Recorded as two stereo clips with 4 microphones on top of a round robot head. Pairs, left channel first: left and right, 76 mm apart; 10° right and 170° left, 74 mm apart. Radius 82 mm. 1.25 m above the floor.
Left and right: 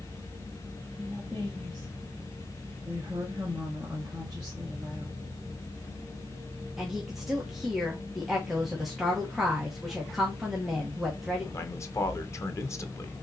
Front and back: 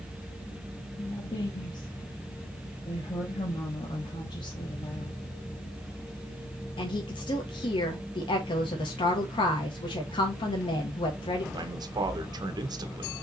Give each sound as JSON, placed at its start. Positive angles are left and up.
{"t": 1.0, "sound": "a woman speaking", "azimuth_deg": -5, "distance_m": 1.5}
{"t": 6.8, "sound": "a woman speaking", "azimuth_deg": 0, "distance_m": 0.9}
{"t": 11.5, "sound": "a man speaking", "azimuth_deg": 140, "distance_m": 0.9}